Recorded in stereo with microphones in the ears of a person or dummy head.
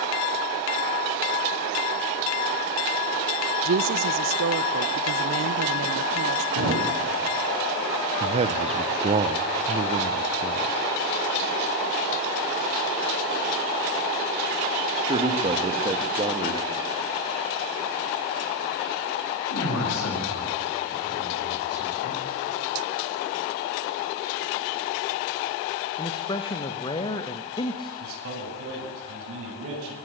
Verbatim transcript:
Jesus is historical because a man by the name of Clarence Clemens. The head was withdrawn from the woman itself. Teresa looked at Johnny. You were saying something. An expression of rare and int. This couple of heads has made rich.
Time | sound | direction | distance
3.6 | a woman speaking | 65° right (ahead or behind) | 1.0 m
6.5 | a thud | 85° right | 9 m
8.2 | a man speaking | 25° right (ahead or behind) | 0.7 m
15.1 | a man speaking | 20° right (ahead or behind) | 2 m
19.5 | a man speaking | 90° left | 6.5 m
26.0 | a man speaking | 20° left (ahead or behind) | 1.4 m
28.0 | a man speaking | 70° right (ahead or behind) | 9 m